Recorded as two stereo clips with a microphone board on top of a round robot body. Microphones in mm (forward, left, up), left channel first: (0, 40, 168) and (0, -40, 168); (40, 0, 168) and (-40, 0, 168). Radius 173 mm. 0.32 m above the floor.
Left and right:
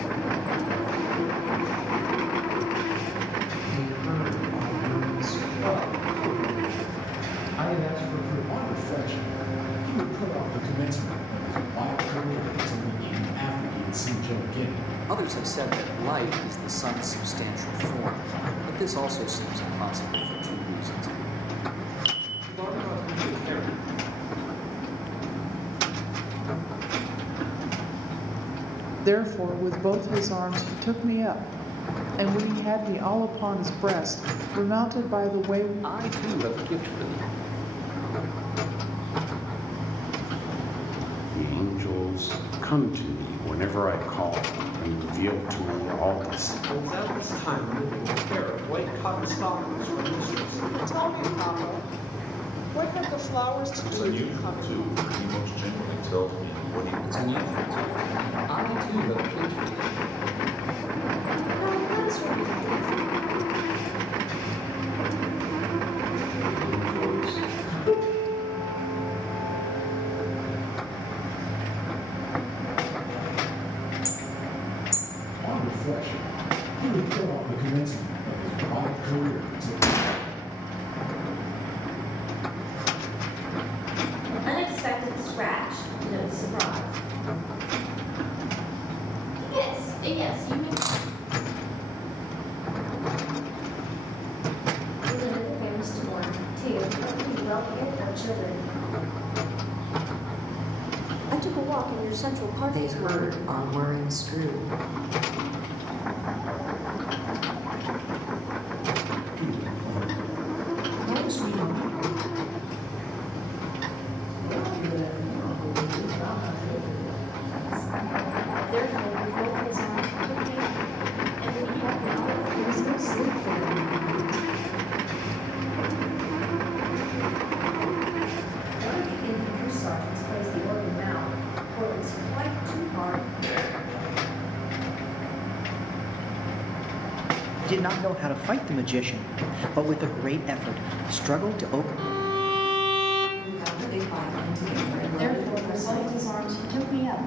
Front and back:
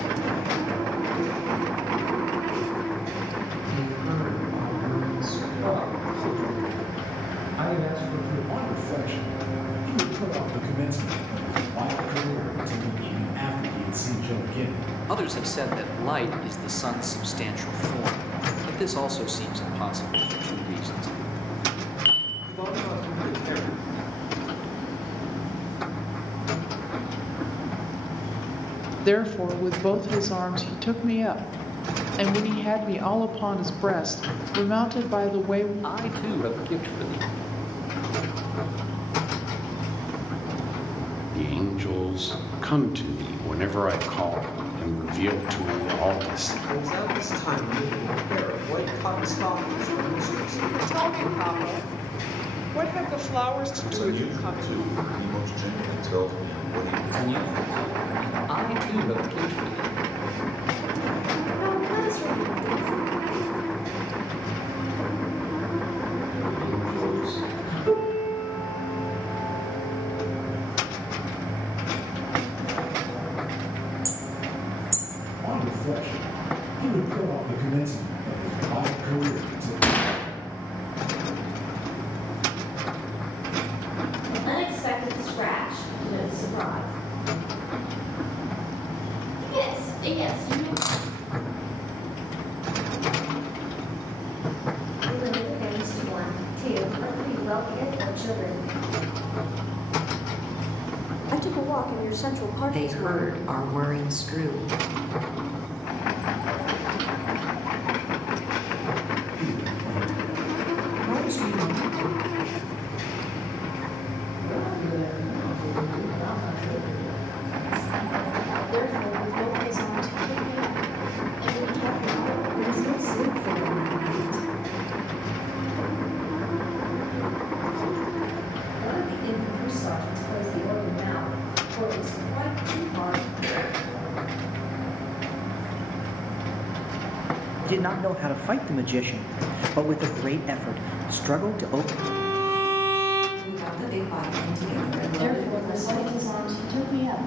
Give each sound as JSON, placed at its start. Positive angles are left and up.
{"t": 3.6, "sound": "a woman speaking", "azimuth_deg": 175, "distance_m": 3.5}
{"t": 5.6, "sound": "a man speaking", "azimuth_deg": 160, "distance_m": 4.0}
{"t": 8.5, "sound": "a man speaking", "azimuth_deg": 120, "distance_m": 3.0}
{"t": 15.1, "sound": "a man speaking", "azimuth_deg": -85, "distance_m": 1.4}
{"t": 20.1, "sound": "a bell", "azimuth_deg": -65, "distance_m": 2.0}
{"t": 22.5, "sound": "a man speaking", "azimuth_deg": -45, "distance_m": 2.0}
{"t": 29.1, "sound": "a woman speaking", "azimuth_deg": -75, "distance_m": 1.1}
{"t": 35.8, "sound": "a man speaking", "azimuth_deg": -50, "distance_m": 1.0}
{"t": 41.4, "sound": "a man speaking", "azimuth_deg": 95, "distance_m": 1.4}
{"t": 46.7, "sound": "a man speaking", "azimuth_deg": 30, "distance_m": 2.0}
{"t": 50.7, "sound": "a woman speaking", "azimuth_deg": 100, "distance_m": 1.2}
{"t": 53.8, "sound": "a man speaking", "azimuth_deg": 145, "distance_m": 2.0}
{"t": 57.0, "sound": "a man speaking", "azimuth_deg": -65, "distance_m": 2.5}
{"t": 58.5, "sound": "a man speaking", "azimuth_deg": 85, "distance_m": 2.5}
{"t": 61.5, "sound": "a woman speaking", "azimuth_deg": 60, "distance_m": 2.0}
{"t": 66.4, "sound": "a man speaking", "azimuth_deg": 45, "distance_m": 5.5}
{"t": 67.9, "sound": "a piano", "azimuth_deg": 100, "distance_m": 4.0}
{"t": 74.0, "sound": "hammering", "azimuth_deg": 135, "distance_m": 1.7}
{"t": 75.4, "sound": "a man speaking", "azimuth_deg": 125, "distance_m": 3.5}
{"t": 79.8, "sound": "a gunshot", "azimuth_deg": 65, "distance_m": 1.7}
{"t": 84.3, "sound": "a woman speaking", "azimuth_deg": 0, "distance_m": 3.5}
{"t": 89.4, "sound": "a woman speaking", "azimuth_deg": 45, "distance_m": 5.5}
{"t": 90.8, "sound": "a dropped coin", "azimuth_deg": -45, "distance_m": 0.8}
{"t": 95.1, "sound": "a woman speaking", "azimuth_deg": 115, "distance_m": 4.0}
{"t": 101.3, "sound": "a woman speaking", "azimuth_deg": -45, "distance_m": 1.6}
{"t": 102.7, "sound": "a woman speaking", "azimuth_deg": -105, "distance_m": 1.9}
{"t": 109.4, "sound": "a man speaking", "azimuth_deg": -115, "distance_m": 3.0}
{"t": 114.4, "sound": "a man speaking", "azimuth_deg": 15, "distance_m": 4.5}
{"t": 118.7, "sound": "a woman speaking", "azimuth_deg": 20, "distance_m": 2.0}
{"t": 122.5, "sound": "a woman speaking", "azimuth_deg": 120, "distance_m": 2.0}
{"t": 128.8, "sound": "a woman speaking", "azimuth_deg": 30, "distance_m": 4.0}
{"t": 133.4, "sound": "whispering", "azimuth_deg": 120, "distance_m": 3.5}
{"t": 137.7, "sound": "a man speaking", "azimuth_deg": -150, "distance_m": 1.0}
{"t": 142.0, "sound": "a violin", "azimuth_deg": -120, "distance_m": 1.3}
{"t": 143.4, "sound": "a woman speaking", "azimuth_deg": 50, "distance_m": 5.0}
{"t": 145.2, "sound": "a woman speaking", "azimuth_deg": 160, "distance_m": 4.0}